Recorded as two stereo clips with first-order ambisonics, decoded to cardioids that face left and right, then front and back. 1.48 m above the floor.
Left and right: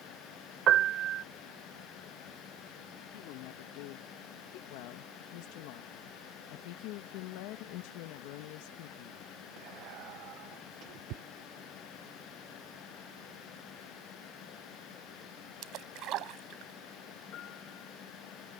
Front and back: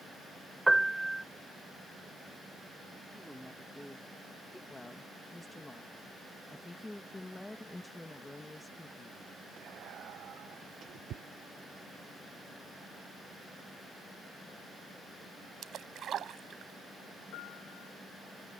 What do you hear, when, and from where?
0.7 s a piano: 100° right
3.1 s a woman speaking: 90° left
4.7 s a woman speaking: 85° left
9.6 s whispering: 130° right
15.6 s a splash: 125° right
17.3 s a piano: 35° left